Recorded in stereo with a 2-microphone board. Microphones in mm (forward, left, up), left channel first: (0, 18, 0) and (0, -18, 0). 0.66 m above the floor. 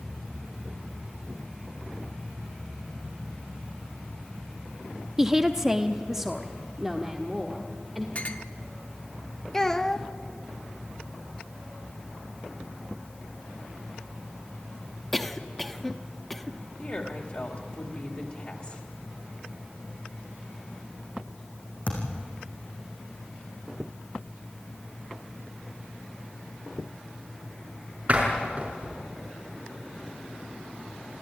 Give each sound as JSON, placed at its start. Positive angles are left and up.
{"t": 5.2, "sound": "a woman speaking", "side_deg": -10, "distance_m": 0.7}
{"t": 8.2, "sound": "a clink", "side_deg": 40, "distance_m": 1.0}
{"t": 9.5, "sound": "a child speaking", "side_deg": 15, "distance_m": 0.7}
{"t": 15.1, "sound": "a cough", "side_deg": 10, "distance_m": 1.1}
{"t": 16.8, "sound": "a woman speaking", "side_deg": 50, "distance_m": 2.0}
{"t": 21.9, "sound": "a thud", "side_deg": 40, "distance_m": 5.5}
{"t": 28.1, "sound": "a door slam", "side_deg": -40, "distance_m": 6.0}